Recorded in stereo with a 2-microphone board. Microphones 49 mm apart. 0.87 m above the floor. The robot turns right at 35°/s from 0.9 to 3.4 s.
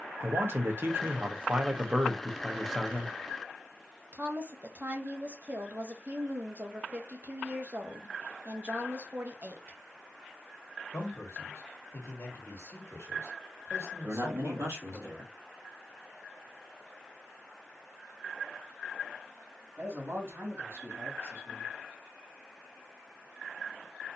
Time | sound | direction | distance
0.2 | a man speaking | 60° right | 0.8 m
4.1 | a woman speaking | 35° right (ahead or behind) | 0.8 m
10.9 | a man speaking | 70° left (ahead or behind) | 1.5 m
14.0 | a man speaking | 60° right (ahead or behind) | 1.8 m
19.8 | a man speaking | 70° right (ahead or behind) | 1.9 m